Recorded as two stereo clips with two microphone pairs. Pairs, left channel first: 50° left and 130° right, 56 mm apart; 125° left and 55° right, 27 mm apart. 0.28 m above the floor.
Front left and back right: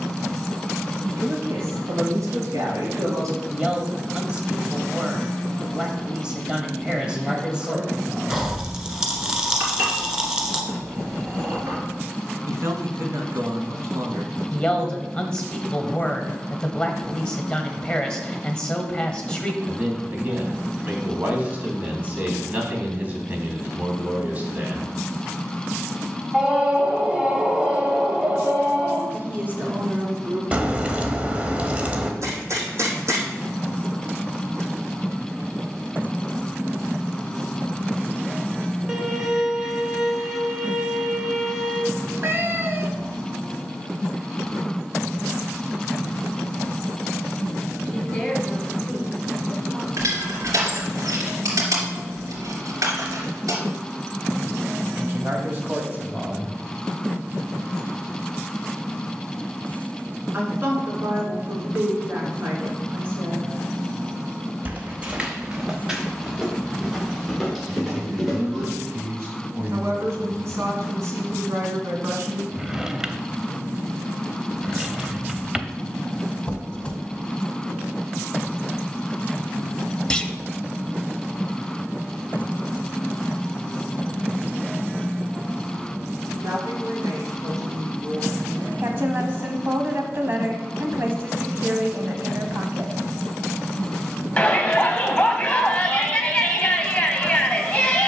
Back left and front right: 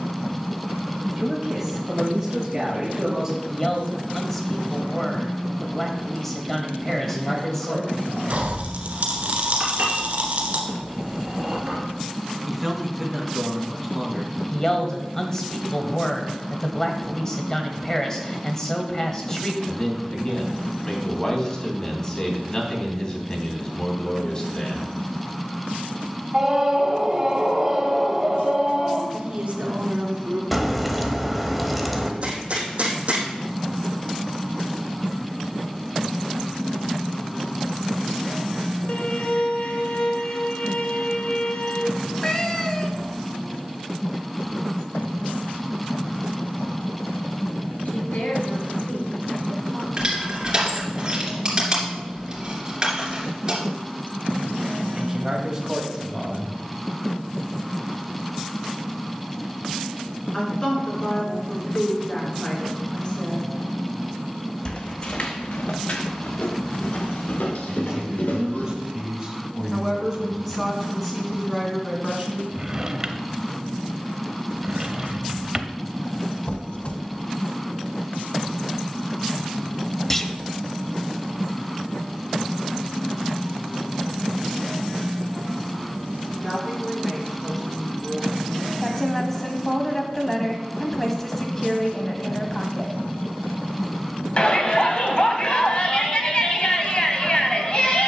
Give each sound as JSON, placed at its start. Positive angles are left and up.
{"t": 1.0, "sound": "a man speaking", "azimuth_deg": -135, "distance_m": 1.0}
{"t": 3.5, "sound": "a man speaking", "azimuth_deg": -170, "distance_m": 1.6}
{"t": 7.0, "sound": "a man speaking", "azimuth_deg": 140, "distance_m": 4.0}
{"t": 8.3, "sound": "a pop", "azimuth_deg": -45, "distance_m": 1.5}
{"t": 9.6, "sound": "dishes clattering", "azimuth_deg": -95, "distance_m": 2.5}
{"t": 12.5, "sound": "a man speaking", "azimuth_deg": -140, "distance_m": 1.9}
{"t": 14.5, "sound": "a man speaking", "azimuth_deg": 95, "distance_m": 1.3}
{"t": 19.7, "sound": "a man speaking", "azimuth_deg": 180, "distance_m": 2.5}
{"t": 26.3, "sound": "a scream", "azimuth_deg": -80, "distance_m": 1.3}
{"t": 29.1, "sound": "a woman speaking", "azimuth_deg": -70, "distance_m": 1.9}
{"t": 30.5, "sound": "a crack", "azimuth_deg": -140, "distance_m": 1.0}
{"t": 32.2, "sound": "a gunshot", "azimuth_deg": -95, "distance_m": 2.5}
{"t": 38.9, "sound": "a violin", "azimuth_deg": 155, "distance_m": 0.9}
{"t": 42.0, "sound": "a cat meowing", "azimuth_deg": -170, "distance_m": 1.0}
{"t": 47.9, "sound": "a woman speaking", "azimuth_deg": 130, "distance_m": 4.0}
{"t": 50.0, "sound": "crushing", "azimuth_deg": -115, "distance_m": 3.0}
{"t": 54.9, "sound": "a man speaking", "azimuth_deg": -100, "distance_m": 1.7}
{"t": 60.3, "sound": "a woman speaking", "azimuth_deg": -175, "distance_m": 3.5}
{"t": 64.7, "sound": "footsteps", "azimuth_deg": 175, "distance_m": 0.9}
{"t": 67.7, "sound": "a man speaking", "azimuth_deg": -110, "distance_m": 1.4}
{"t": 69.7, "sound": "a woman speaking", "azimuth_deg": -145, "distance_m": 2.5}
{"t": 72.5, "sound": "a drawer", "azimuth_deg": -55, "distance_m": 0.6}
{"t": 76.5, "sound": "a squeak", "azimuth_deg": 115, "distance_m": 1.1}
{"t": 80.1, "sound": "a clunk", "azimuth_deg": 75, "distance_m": 0.5}
{"t": 86.3, "sound": "a woman speaking", "azimuth_deg": -140, "distance_m": 3.0}
{"t": 88.8, "sound": "a woman speaking", "azimuth_deg": -160, "distance_m": 1.6}
{"t": 94.4, "sound": "a shout", "azimuth_deg": 115, "distance_m": 1.7}